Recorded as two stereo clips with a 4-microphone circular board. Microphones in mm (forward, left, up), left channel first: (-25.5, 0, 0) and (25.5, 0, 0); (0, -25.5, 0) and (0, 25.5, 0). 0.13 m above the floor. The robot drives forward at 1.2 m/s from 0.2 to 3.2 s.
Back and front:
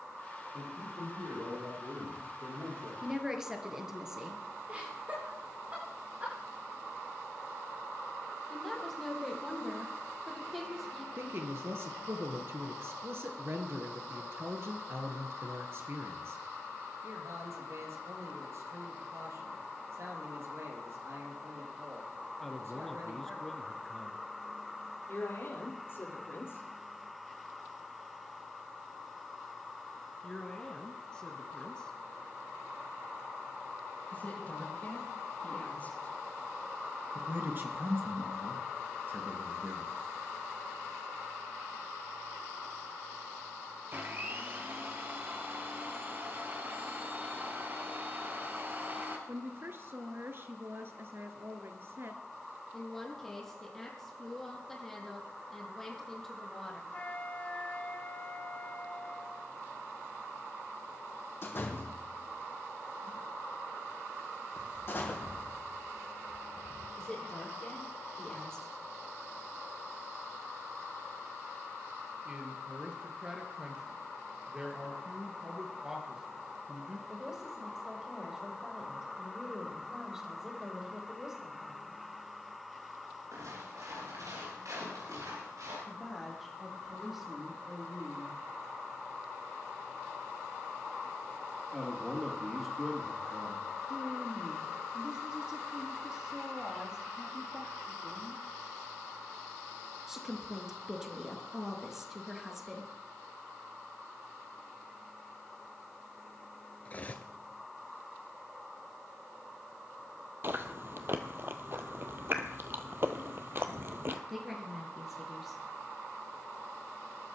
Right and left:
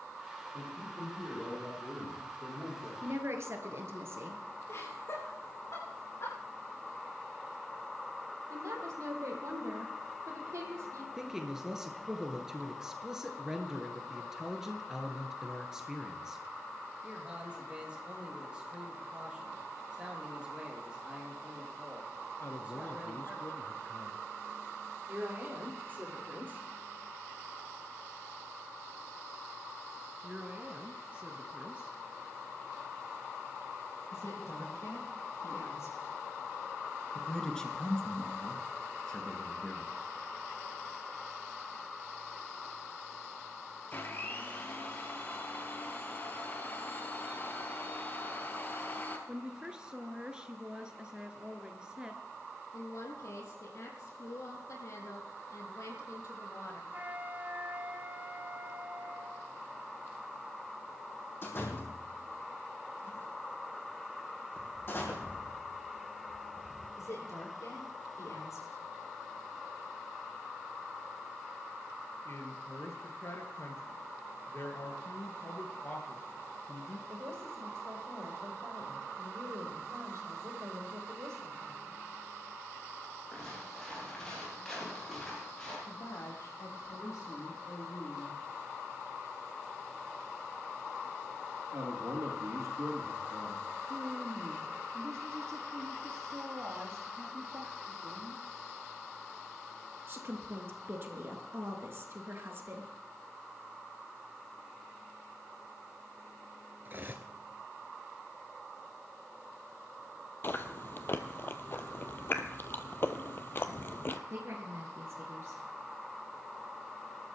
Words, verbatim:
He never accepted intimacy. And that was no great wonder, for the figures he... Thinking was thus equivalent to an explicit rendering of the intelligent element in our experience. Here Hans advanced only with extreme caution, sounding his way with his iron pointed pole. Out of one of these Grim had come. Here I am, said the prince. Here I am, said the prince. Is it dark yet? He asked. But where did she come from, Mary? Said the little girl. When we first saw her, she was, as I have already said, in one case the axe flew off the handle and went into the water. Is it dark yet? He asked. In aristocratic countries, there are few public offices who do... The voices next door to her broke silent, and weird and hushed as if they would hit the whistling pattern. The badge of policeman O'Reed. Out of one of these, Grim had come. Dear me, this little prince is so wise to have me back again. She complained bitterly of all this to her husband. They recognized these figures.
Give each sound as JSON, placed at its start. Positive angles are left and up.
{"t": 0.5, "sound": "a man speaking", "azimuth_deg": 5, "distance_m": 9.5}
{"t": 3.0, "sound": "a woman speaking", "azimuth_deg": 70, "distance_m": 2.0}
{"t": 4.7, "sound": "laughter", "azimuth_deg": -65, "distance_m": 8.0}
{"t": 8.5, "sound": "a woman speaking", "azimuth_deg": 95, "distance_m": 4.0}
{"t": 11.2, "sound": "a man speaking", "azimuth_deg": 15, "distance_m": 2.0}
{"t": 17.0, "sound": "a man speaking", "azimuth_deg": 20, "distance_m": 4.0}
{"t": 22.4, "sound": "a man speaking", "azimuth_deg": -100, "distance_m": 1.5}
{"t": 25.1, "sound": "a woman speaking", "azimuth_deg": 145, "distance_m": 5.0}
{"t": 30.2, "sound": "a woman speaking", "azimuth_deg": 120, "distance_m": 1.4}
{"t": 34.1, "sound": "a woman speaking", "azimuth_deg": -120, "distance_m": 9.0}
{"t": 37.1, "sound": "a man speaking", "azimuth_deg": -20, "distance_m": 2.5}
{"t": 43.9, "sound": "a blender", "azimuth_deg": -45, "distance_m": 2.0}
{"t": 49.3, "sound": "a woman speaking", "azimuth_deg": 20, "distance_m": 1.6}
{"t": 52.7, "sound": "a woman speaking", "azimuth_deg": -95, "distance_m": 4.5}
{"t": 56.9, "sound": "a flute", "azimuth_deg": 130, "distance_m": 0.7}
{"t": 61.4, "sound": "a door slam", "azimuth_deg": -135, "distance_m": 3.5}
{"t": 67.0, "sound": "a woman speaking", "azimuth_deg": -100, "distance_m": 8.5}
{"t": 72.2, "sound": "a man speaking", "azimuth_deg": -70, "distance_m": 2.5}
{"t": 77.1, "sound": "a woman speaking", "azimuth_deg": 80, "distance_m": 5.0}
{"t": 83.3, "sound": "footsteps", "azimuth_deg": -15, "distance_m": 8.5}
{"t": 85.9, "sound": "a woman speaking", "azimuth_deg": -85, "distance_m": 4.5}
{"t": 91.7, "sound": "a man speaking", "azimuth_deg": 85, "distance_m": 4.5}
{"t": 93.9, "sound": "a woman speaking", "azimuth_deg": 75, "distance_m": 4.5}
{"t": 100.1, "sound": "a woman speaking", "azimuth_deg": 80, "distance_m": 2.5}
{"t": 106.8, "sound": "cutlery clinking", "azimuth_deg": 130, "distance_m": 1.1}
{"t": 110.4, "sound": "chewing", "azimuth_deg": -45, "distance_m": 0.9}
{"t": 114.3, "sound": "a woman speaking", "azimuth_deg": 80, "distance_m": 2.0}